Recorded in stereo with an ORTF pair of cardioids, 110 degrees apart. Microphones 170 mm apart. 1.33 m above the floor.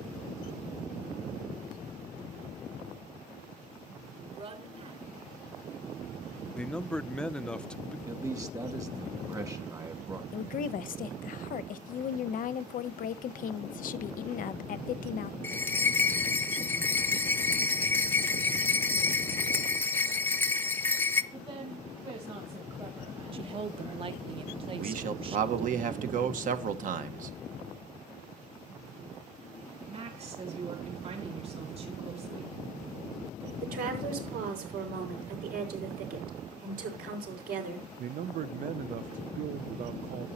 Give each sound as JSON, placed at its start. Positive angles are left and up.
{"t": 4.3, "sound": "a woman speaking", "azimuth_deg": -35, "distance_m": 4.0}
{"t": 6.5, "sound": "a man speaking", "azimuth_deg": 5, "distance_m": 0.6}
{"t": 8.1, "sound": "a man speaking", "azimuth_deg": -20, "distance_m": 1.8}
{"t": 10.3, "sound": "a woman speaking", "azimuth_deg": 55, "distance_m": 0.8}
{"t": 15.4, "sound": "a bell", "azimuth_deg": 15, "distance_m": 0.8}
{"t": 21.3, "sound": "a woman speaking", "azimuth_deg": -30, "distance_m": 1.9}
{"t": 23.3, "sound": "a woman speaking", "azimuth_deg": -35, "distance_m": 1.0}
{"t": 24.7, "sound": "a man speaking", "azimuth_deg": -55, "distance_m": 1.4}
{"t": 29.9, "sound": "a woman speaking", "azimuth_deg": -40, "distance_m": 4.0}
{"t": 33.6, "sound": "a woman speaking", "azimuth_deg": -65, "distance_m": 5.0}
{"t": 38.0, "sound": "a man speaking", "azimuth_deg": -50, "distance_m": 0.5}